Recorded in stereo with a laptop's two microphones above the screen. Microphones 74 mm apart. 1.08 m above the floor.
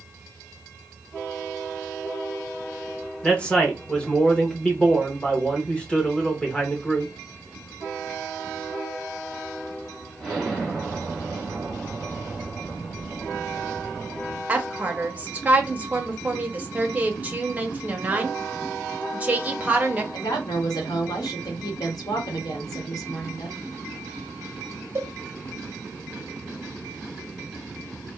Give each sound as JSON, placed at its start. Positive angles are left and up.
{"t": 3.2, "sound": "a man speaking", "side_deg": 15, "distance_m": 0.7}
{"t": 10.2, "sound": "an explosion", "side_deg": 5, "distance_m": 0.9}
{"t": 14.5, "sound": "a woman speaking", "side_deg": -20, "distance_m": 0.6}
{"t": 20.1, "sound": "a woman speaking", "side_deg": 65, "distance_m": 1.0}
{"t": 24.9, "sound": "a cowbell", "side_deg": -45, "distance_m": 0.7}